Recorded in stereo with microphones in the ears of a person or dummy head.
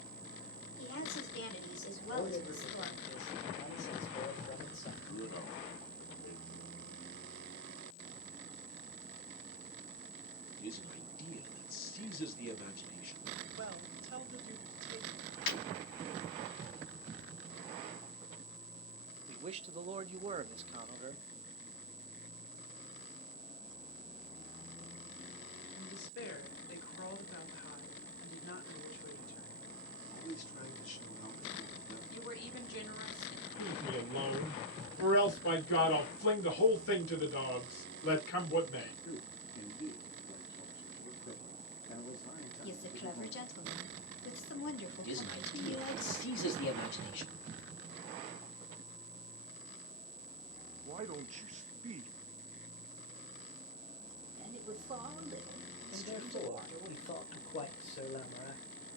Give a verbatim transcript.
He has his vanities as well as his luck. It is an idea that seizes the imagination. Well, tell the Duke to take it. We wish to the Lord you were, Miss Conover. In despair, they crawled about the hive and did not know which way to turn. Always trying to show how much you were even generous. Leave me alone, or else, by God, I'll fling the whole thing to the dogs, let come what may. Indeed. He is a clever gentleman, with some wonderful points. It is an idea that seizes the imagination. Why don't you speak? And it would fall a little, and therefore I wouldn't thought to quite Sir Lamorak.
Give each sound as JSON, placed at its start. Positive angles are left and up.
{"t": 0.8, "sound": "a woman speaking", "side_deg": 85, "distance_m": 2.5}
{"t": 2.1, "sound": "a man speaking", "side_deg": 50, "distance_m": 3.0}
{"t": 5.0, "sound": "a man speaking", "side_deg": 70, "distance_m": 1.1}
{"t": 10.6, "sound": "a man speaking", "side_deg": 60, "distance_m": 1.9}
{"t": 13.6, "sound": "a man speaking", "side_deg": -80, "distance_m": 1.5}
{"t": 15.5, "sound": "breaking glass", "side_deg": 65, "distance_m": 3.0}
{"t": 19.3, "sound": "a man speaking", "side_deg": -35, "distance_m": 0.6}
{"t": 25.7, "sound": "a woman speaking", "side_deg": 70, "distance_m": 2.0}
{"t": 30.1, "sound": "a man speaking", "side_deg": 50, "distance_m": 3.5}
{"t": 32.1, "sound": "a woman speaking", "side_deg": 65, "distance_m": 3.0}
{"t": 33.6, "sound": "a man speaking", "side_deg": 75, "distance_m": 3.0}
{"t": 39.0, "sound": "a man speaking", "side_deg": 40, "distance_m": 0.8}
{"t": 42.6, "sound": "a woman speaking", "side_deg": 70, "distance_m": 1.1}
{"t": 45.0, "sound": "a man speaking", "side_deg": 75, "distance_m": 3.0}
{"t": 50.9, "sound": "a man speaking", "side_deg": -40, "distance_m": 0.6}
{"t": 54.4, "sound": "a man speaking", "side_deg": -35, "distance_m": 1.8}
{"t": 55.9, "sound": "a man speaking", "side_deg": 45, "distance_m": 1.1}